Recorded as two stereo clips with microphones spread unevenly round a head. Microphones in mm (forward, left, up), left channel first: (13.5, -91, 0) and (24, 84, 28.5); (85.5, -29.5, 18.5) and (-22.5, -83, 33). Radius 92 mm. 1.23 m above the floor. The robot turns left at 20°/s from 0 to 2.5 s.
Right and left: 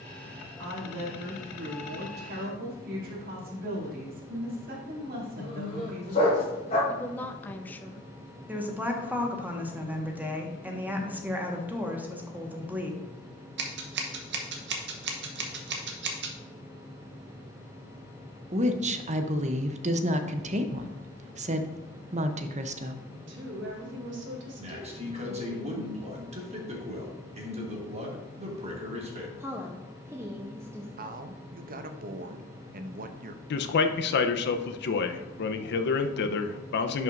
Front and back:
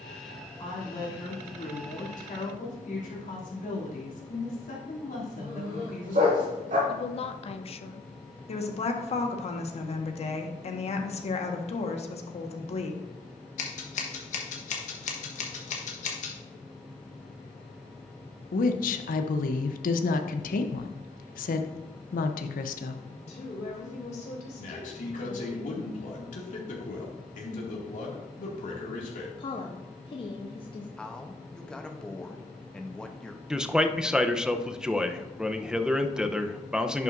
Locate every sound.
0.6 s a woman speaking: 85° left, 2.5 m; by 6.4 s 50° left, 2.5 m
5.4 s a dog barking: 155° right, 3 m
6.9 s a woman speaking: 15° right, 0.6 m
8.5 s a woman speaking: straight ahead, 1.4 m
13.6 s scissors: 60° left, 1.1 m
18.5 s a woman speaking: 35° left, 0.7 m
23.1 s a woman speaking: 65° left, 2.5 m
24.6 s a man speaking: 30° left, 2 m
29.4 s a woman speaking: 5° left, 0.8 m
31.0 s a man speaking: 100° left, 0.7 m
33.5 s a man speaking: 70° right, 0.8 m